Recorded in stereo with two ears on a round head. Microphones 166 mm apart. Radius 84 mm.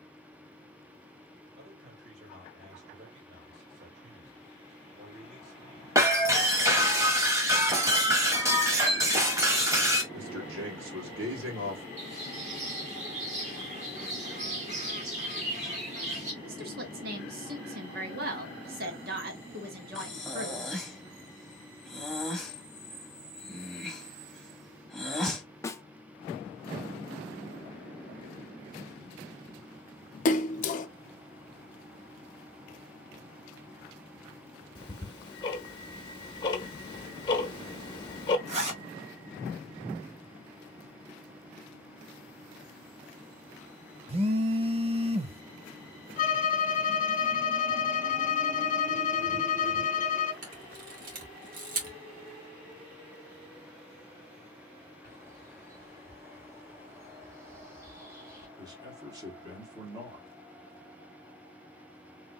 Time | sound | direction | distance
1.6 | a man speaking | 50° right (ahead or behind) | 2.5 m
6.0 | breaking glass | 15° right (ahead or behind) | 1.0 m
10.1 | a man speaking | 65° right (ahead or behind) | 1.8 m
12.0 | a bird | 40° right (ahead or behind) | 3 m
16.4 | a woman speaking | 55° right (ahead or behind) | 1.7 m
19.9 | breathing | centre (ahead or behind) | 1.2 m
25.6 | a snare drum | 15° left (ahead or behind) | 0.6 m
30.2 | a splash | 40° left (ahead or behind) | 0.5 m
34.8 | ticking | 25° left (ahead or behind) | 1.2 m
38.5 | a zipper | 35° right (ahead or behind) | 1.4 m
44.1 | a phone buzzing | 30° right (ahead or behind) | 0.5 m
46.2 | a violin | 40° left (ahead or behind) | 0.8 m
50.4 | a camera shutter | 50° right (ahead or behind) | 1.9 m
55.0 | a bird | 15° right (ahead or behind) | 2.5 m
58.6 | a man speaking | 20° right (ahead or behind) | 2 m